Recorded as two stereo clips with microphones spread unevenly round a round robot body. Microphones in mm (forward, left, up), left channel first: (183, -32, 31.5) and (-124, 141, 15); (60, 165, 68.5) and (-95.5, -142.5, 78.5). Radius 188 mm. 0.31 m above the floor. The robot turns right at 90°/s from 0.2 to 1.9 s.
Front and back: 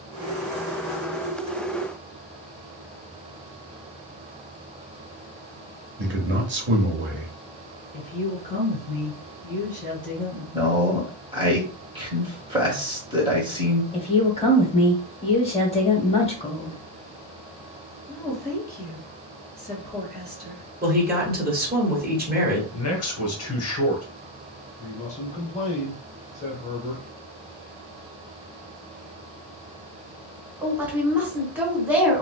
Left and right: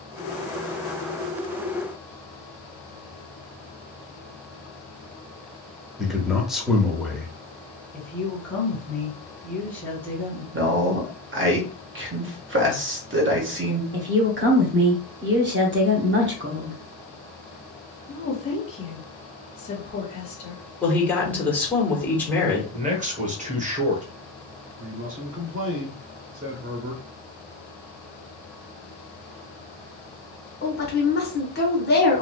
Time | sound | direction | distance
6.0 | a man speaking | 155° left | 1.0 m
7.9 | a woman speaking | 10° right | 1.4 m
10.5 | a man speaking | 145° right | 1.2 m
13.9 | a woman speaking | 95° right | 1.2 m
18.1 | a woman speaking | 40° left | 1.5 m
20.8 | a woman speaking | 140° left | 1.5 m
22.7 | a man speaking | 55° right | 1.1 m
24.8 | a man speaking | 90° right | 1.1 m
30.6 | a woman speaking | 75° left | 1.4 m